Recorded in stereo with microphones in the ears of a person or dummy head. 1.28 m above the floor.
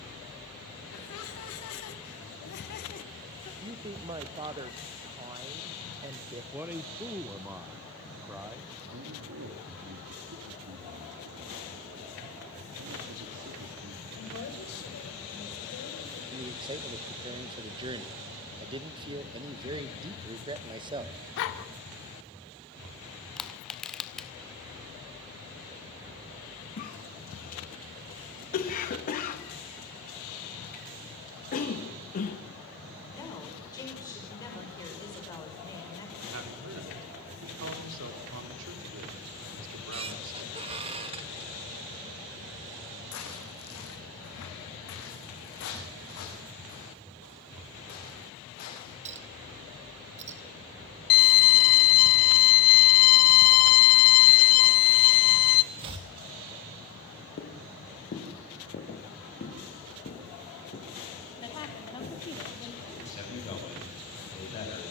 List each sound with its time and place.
0.9 s laughter: 70° left (ahead or behind), 2.5 m; by 3.5 s 35° left (ahead or behind), 2.5 m
3.6 s a woman speaking: 25° right (ahead or behind), 0.5 m
6.5 s a man speaking: 15° right (ahead or behind), 0.5 m
8.9 s a man speaking: 75° right (ahead or behind), 2 m
14.2 s a woman speaking: 85° left, 5.5 m
16.3 s a man speaking: 25° right (ahead or behind), 1.0 m
21.4 s a dog barking: 60° left (ahead or behind), 1.4 m
23.4 s crushing: centre (ahead or behind), 1.8 m
26.8 s a cough: 50° left (ahead or behind), 1.7 m
33.1 s a woman speaking: 25° left (ahead or behind), 6 m
36.2 s a man speaking: 75° right (ahead or behind), 3 m
39.6 s a squeak: 35° right (ahead or behind), 1.2 m
43.1 s footsteps: 80° left, 6 m; by 49.0 s 50° left (ahead or behind), 9.5 m
49.0 s a clink: 40° right (ahead or behind), 1.0 m
51.1 s a violin: 45° left (ahead or behind), 1.0 m
55.8 s chopping: 25° right (ahead or behind), 0.7 m
57.4 s footsteps: 50° left (ahead or behind), 4 m; by 62.1 s 40° left (ahead or behind), 10 m
61.4 s a woman speaking: 30° left (ahead or behind), 2.5 m
62.9 s a man speaking: 35° left (ahead or behind), 8.5 m